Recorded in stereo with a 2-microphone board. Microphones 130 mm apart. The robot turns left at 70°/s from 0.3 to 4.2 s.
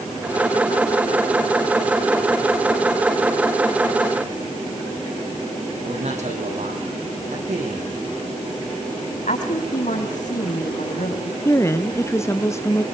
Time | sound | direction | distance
5.8 | a man speaking | 60° right (ahead or behind) | 6.5 m
9.3 | a woman speaking | 70° left (ahead or behind) | 7 m
11.4 | a woman speaking | 20° left (ahead or behind) | 1.5 m